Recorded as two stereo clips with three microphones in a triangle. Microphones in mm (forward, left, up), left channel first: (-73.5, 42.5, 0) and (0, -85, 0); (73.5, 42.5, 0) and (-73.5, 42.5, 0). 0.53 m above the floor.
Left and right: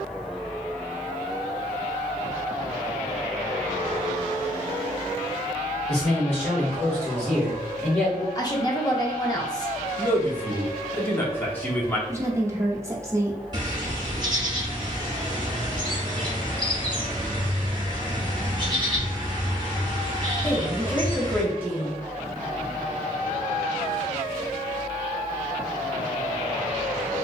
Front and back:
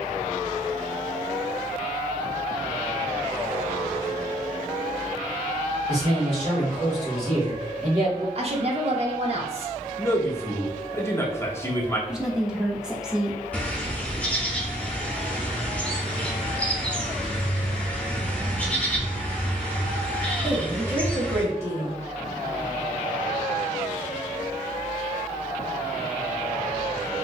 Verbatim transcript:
This man is shouting close to his ear, and yet... I should never love anyone else. No, you fool. I do not clutch you with my... There's nothing to hurt except seeing it. Hey, you drink a great deal.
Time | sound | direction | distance
5.9 | a man speaking | 135° left | 2.0 m
8.3 | a woman speaking | 170° left | 0.8 m
10.0 | a man speaking | 55° left | 0.8 m
12.1 | a woman speaking | 100° right | 0.7 m
13.5 | a bird | 70° right | 1.1 m
20.4 | a woman speaking | 160° left | 1.0 m